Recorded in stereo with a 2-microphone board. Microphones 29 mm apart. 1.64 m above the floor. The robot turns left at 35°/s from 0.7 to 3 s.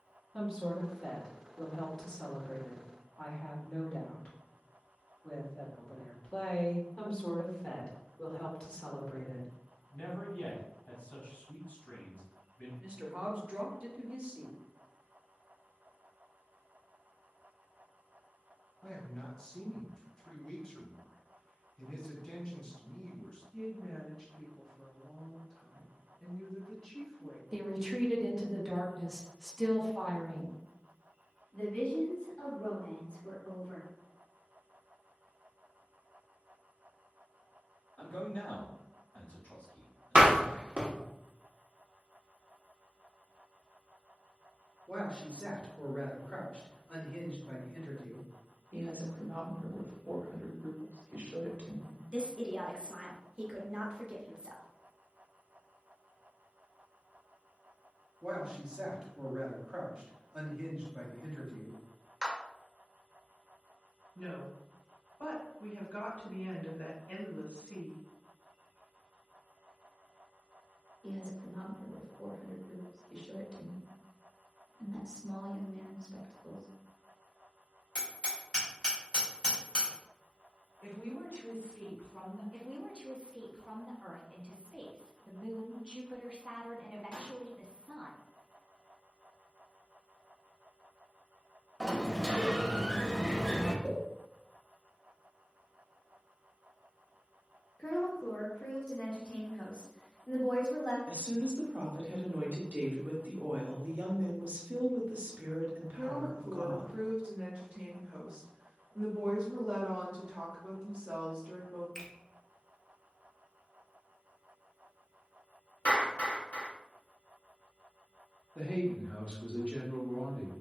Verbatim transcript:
Some sort of fete will help to celebrate it, I have no doubt. With an open-air play, some sort of fete will help to celebrate it. Never yet had such sweet strains been. Mister Hobbs dropped into his seat. I have not seen him for three weeks or more, and his attentions to me were. He had managed people for a long time, and knew that the chief way. They retreated into the darkness, still firing. The visions of romance were over. I'm going now, answered Trotsky. While she sat, or rather crouched, unhinged by the interview. He hasn't forgotten her with four hundred rubles. He showed it to him. This idiotic smile. He could not forgive himself. While she sat, or rather crouched, unhinged by the interview. No, but we have got to the end of that endless sea. He hasn't forgotten her with four hundred rubles. He showed it to me. And that small young man in spectacles. If we were to escape from the if we were to escape from the Earth into space, the Moon, Jupiter, Saturn, and eventually the Sun. Colonel McClure cruised an entertaining coast, and the boys were left. As soon as the prophet had anointed David with the oil, the young man was filled with the spirit and power of God. Cruised an entertaining coast, and the boys were led on to talk about themselves during both. The Hayden house was a general rendezvous.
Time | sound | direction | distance
0.3 | a woman speaking | 155° right | 1.1 m
7.0 | a woman speaking | 35° left (ahead or behind) | 1.0 m
9.9 | a man speaking | 85° left | 2.0 m
12.8 | a woman speaking | 50° right (ahead or behind) | 0.6 m
18.8 | a man speaking | 30° left (ahead or behind) | 0.6 m
23.5 | a woman speaking | 10° left (ahead or behind) | 0.8 m
27.5 | a woman speaking | 15° right (ahead or behind) | 0.6 m
31.5 | a woman speaking | 70° left (ahead or behind) | 1.7 m
38.0 | a man speaking | 75° left (ahead or behind) | 1.6 m
40.1 | a door slam | 35° right (ahead or behind) | 0.6 m
44.9 | a man speaking | 35° left (ahead or behind) | 1.0 m
48.7 | a woman speaking | 85° right | 0.8 m
52.1 | a woman speaking | 40° right (ahead or behind) | 0.7 m
58.2 | a man speaking | 30° right (ahead or behind) | 0.8 m
62.2 | a clap | 30° right (ahead or behind) | 0.7 m
64.2 | a woman speaking | 75° left (ahead or behind) | 1.5 m
71.0 | a woman speaking | 30° right (ahead or behind) | 1.0 m
78.0 | hammering | 40° left (ahead or behind) | 1.4 m
80.8 | a woman speaking | 75° left (ahead or behind) | 1.8 m
82.5 | a woman speaking | 40° right (ahead or behind) | 0.5 m
87.1 | a pop | 35° left (ahead or behind) | 1.0 m
91.8 | a sliding door | 15° right (ahead or behind) | 0.6 m
93.8 | a pop | 50° left (ahead or behind) | 1.7 m
97.8 | a woman speaking | 65° left (ahead or behind) | 0.6 m
101.1 | a woman speaking | 65° right (ahead or behind) | 0.9 m
105.9 | a woman speaking | 45° right (ahead or behind) | 0.6 m
112.0 | a finger snap | 20° left (ahead or behind) | 0.6 m
115.8 | a clap | 75° left (ahead or behind) | 1.2 m
118.5 | a man speaking | 35° left (ahead or behind) | 0.8 m